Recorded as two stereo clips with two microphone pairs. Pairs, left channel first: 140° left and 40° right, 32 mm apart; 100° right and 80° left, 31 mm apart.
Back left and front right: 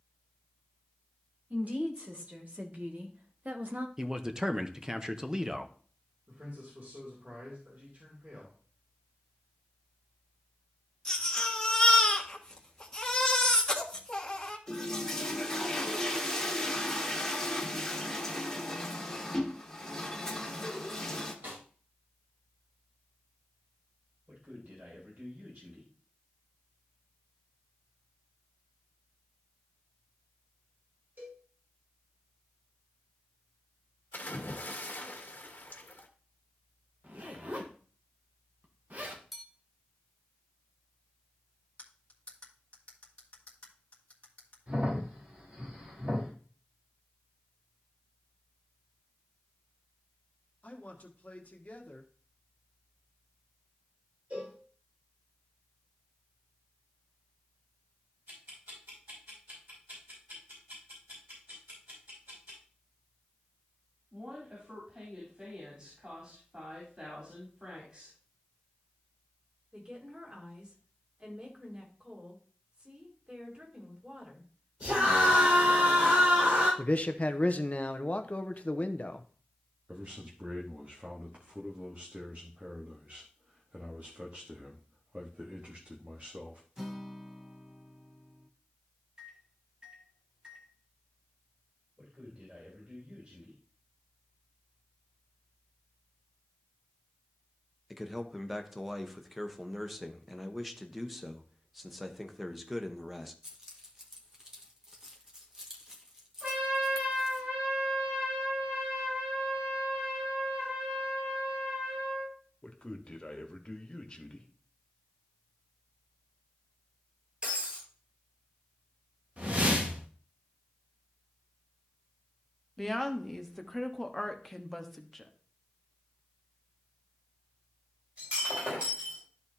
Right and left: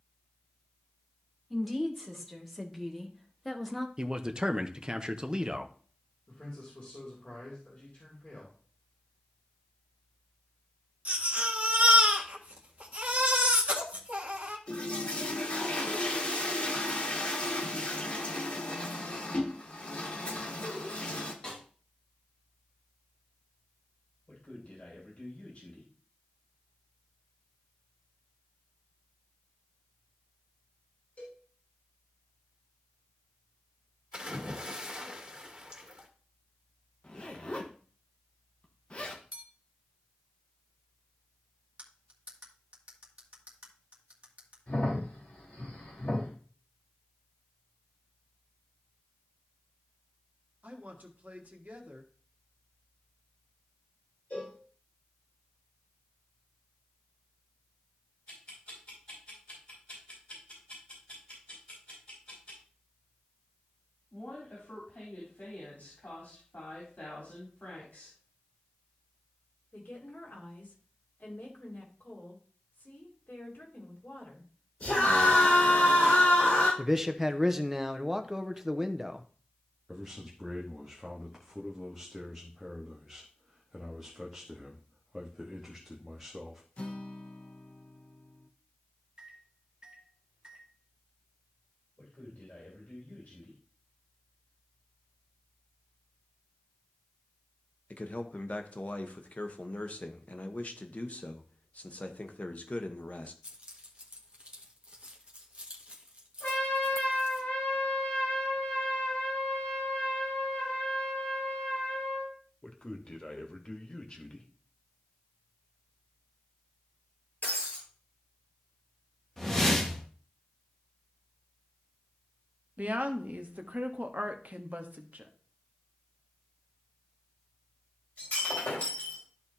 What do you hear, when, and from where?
1.5 s a woman speaking: 10° right, 2.5 m
4.0 s a man speaking: 25° left, 0.7 m
6.3 s a man speaking: 70° right, 2.5 m
11.1 s a baby crying: 75° left, 1.5 m
14.7 s a toilet flushing: 145° right, 1.3 m
21.4 s a snare drum: 40° right, 3 m
24.3 s a man speaking: 60° right, 6 m
31.2 s a cowbell: 60° right, 6.5 m
34.1 s a splash: 135° left, 2.0 m
37.0 s a zipper: 55° right, 1.3 m
39.3 s a bell: 50° left, 0.9 m
41.8 s cutlery clinking: 110° left, 1.5 m
44.7 s a crack: 80° right, 4 m
50.6 s a man speaking: 105° left, 1.6 m
54.3 s a cowbell: 75° right, 6.5 m
58.3 s ticking: 60° right, 5 m
64.1 s a woman speaking: 95° right, 3.5 m
69.7 s a woman speaking: 90° right, 3 m
74.8 s a scream: 80° right, 5 m
76.8 s a man speaking: 155° left, 0.7 m
79.9 s a man speaking: straight ahead, 1.1 m
86.8 s a guitar: 115° right, 1.0 m
89.2 s a microwave: 20° left, 1.7 m
92.0 s a man speaking: 95° right, 3 m
97.9 s a man speaking: 125° right, 0.9 m
103.4 s keys jangling: 30° left, 1.5 m
106.4 s a trumpet: 85° right, 5.5 m
112.6 s a man speaking: 160° right, 1.3 m
117.4 s breaking glass: 90° right, 5.5 m
119.4 s a whoosh: 30° right, 1.2 m
122.8 s a woman speaking: 55° left, 1.0 m
128.2 s breaking glass: 75° right, 4.5 m